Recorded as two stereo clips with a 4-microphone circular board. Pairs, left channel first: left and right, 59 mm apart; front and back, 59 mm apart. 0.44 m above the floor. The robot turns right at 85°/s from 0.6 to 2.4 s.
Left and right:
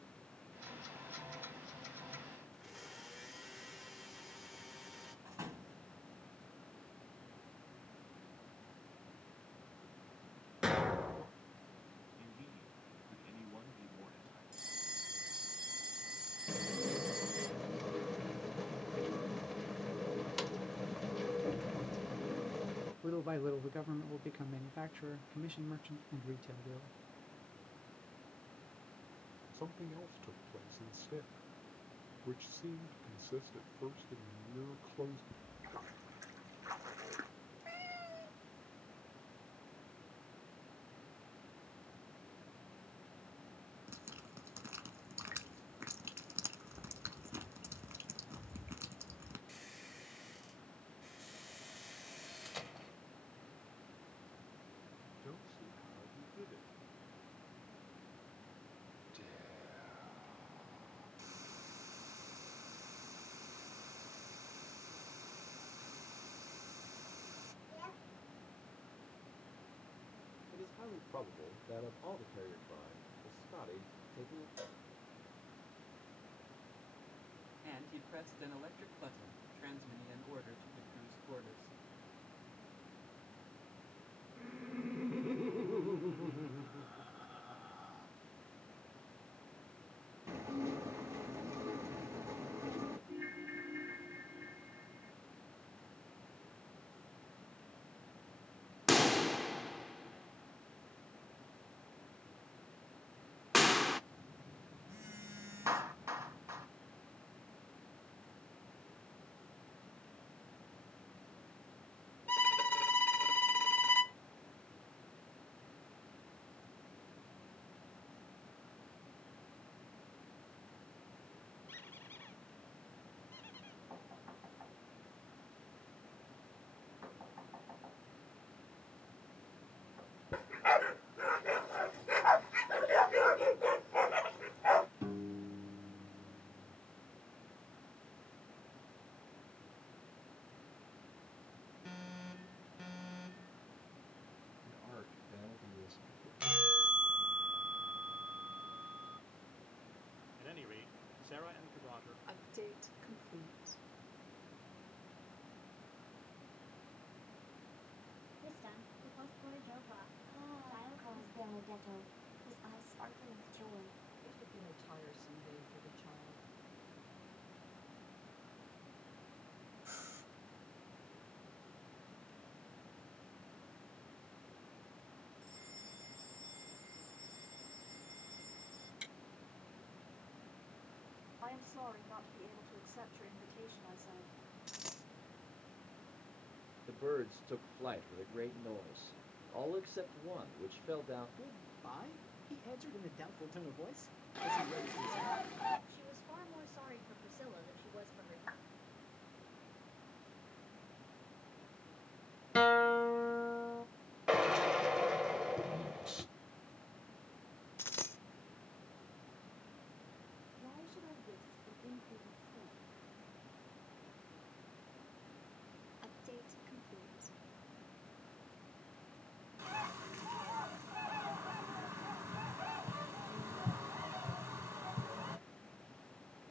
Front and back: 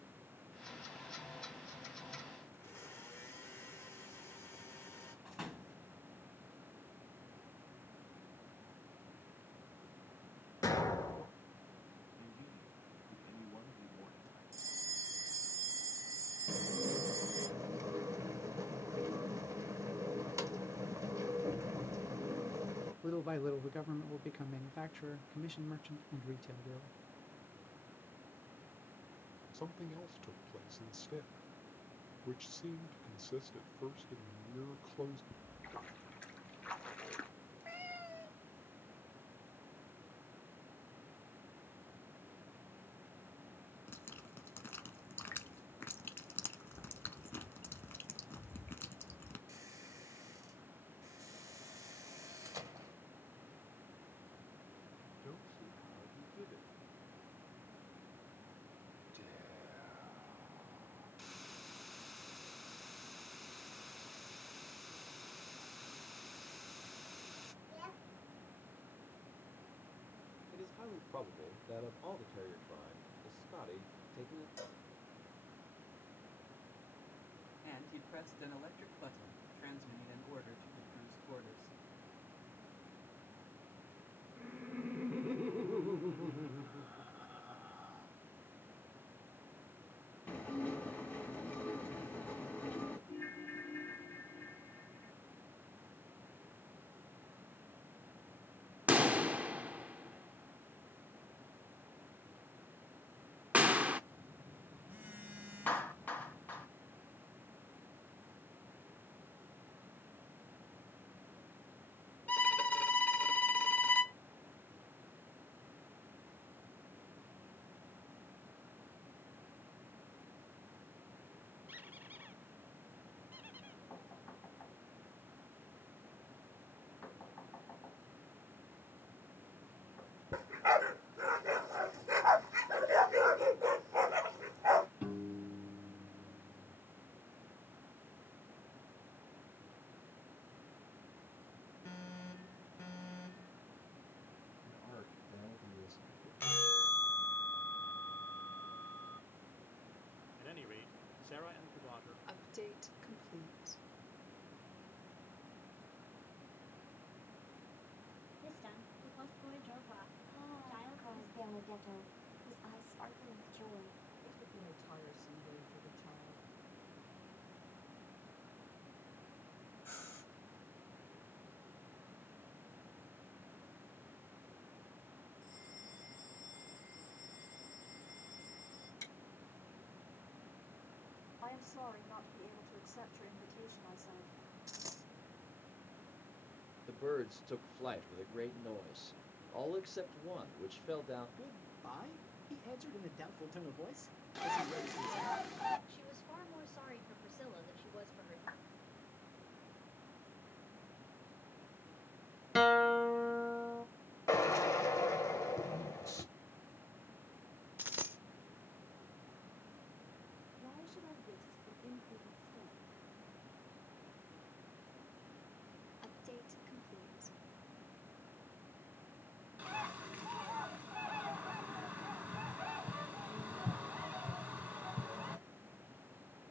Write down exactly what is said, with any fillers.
Little by little, the government will become manufacturer, commission merchant, and retail dealer. Something else took place instead, which seemed to consist at first in the mere closing. Don't see how he did it. It is highly probable that of all the terrier tribe, the Scotty taken it. And he pressed an electric button, transmitting an order to the crew's quarters. At any rate, Sarah and her daughter... Update complete. This time, the postboy drove off. Ah, Giles cries Benedetto, his eyes sparkling with joy. It had been a tiresome day for the child. I am sorry not to be able to accept your invitation, I said. The birds took flight with a great noise, all except one, which fell down. Goodbye? He answered in a doubtful tone of voice, as he raised his hand. She was far more sorry for Priscilla than she was for her daughter. Why should I risk an imprudent step? Update complete.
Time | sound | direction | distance
2.5 | a blender | 5° right | 1.4 m
5.2 | a door slam | 100° right | 2.5 m
10.6 | an explosion | 10° right | 1.4 m
12.2 | a man speaking | 15° right | 3.5 m
14.5 | a bell | 165° right | 1.1 m
16.5 | dishes clattering | straight behind | 0.9 m
23.0 | a man speaking | 80° right | 0.7 m
29.5 | a man speaking | 75° right | 1.1 m
35.3 | a splash | 70° right | 1.2 m
37.4 | a cat meowing | 130° right | 1.3 m
43.9 | dripping | 50° right | 0.8 m
49.5 | a squeak | straight behind | 0.9 m
55.0 | a man speaking | 10° left | 1.0 m
59.1 | whispering | 145° right | 1.1 m
61.2 | a hiss | 90° right | 0.6 m
67.6 | a child speaking | 120° left | 1.2 m
70.5 | a man speaking | 75° left | 1.2 m
74.6 | a cowbell | 40° right | 4 m
77.6 | a man speaking | 40° right | 3 m
84.4 | laughter | 150° right | 1.0 m
90.3 | dishes clattering | 60° right | 2.5 m
93.1 | a ringtone | 45° right | 0.7 m
98.9 | a pop | straight behind | 0.6 m
104.1 | a phone buzzing | 125° right | 0.8 m
105.7 | a clap | 60° right | 2.5 m
112.3 | a violin | 50° left | 1.0 m
121.7 | a squeak | 130° left | 0.5 m
123.9 | knocking | 60° right | 2 m
130.3 | a dog barking | 155° left | 1.7 m
135.0 | a piano | 120° right | 2 m
141.8 | an alarm | straight ahead | 1.5 m
144.7 | a man speaking | 15° right | 2.5 m
146.4 | a bell | 30° right | 0.7 m
150.4 | a man speaking | 45° right | 0.9 m
152.2 | a woman speaking | 100° right | 1.6 m
158.4 | a woman speaking | 85° right | 2 m
160.3 | a woman speaking | 55° right | 3 m
164.2 | a woman speaking | 10° left | 3.5 m
169.8 | breathing | 50° right | 2.5 m
175.4 | a bell | 110° right | 3 m
179.0 | chewing | 15° right | 3 m
181.4 | a woman speaking | 30° right | 4 m
184.7 | a dropped coin | 165° right | 0.9 m
186.9 | a man speaking | 90° right | 1.0 m
191.4 | a man speaking | 60° left | 1.3 m
194.3 | a bird | 95° left | 1.1 m
195.9 | a woman speaking | 70° right | 1.5 m
198.5 | a clap | 5° left | 3 m
202.6 | a guitar | 100° left | 0.9 m
204.3 | a drill | 10° right | 1.4 m
207.8 | a dropped coin | 130° left | 0.5 m
210.6 | a woman speaking | 110° right | 0.9 m
216.0 | a woman speaking | 55° right | 0.9 m
219.6 | a bird | 120° right | 3 m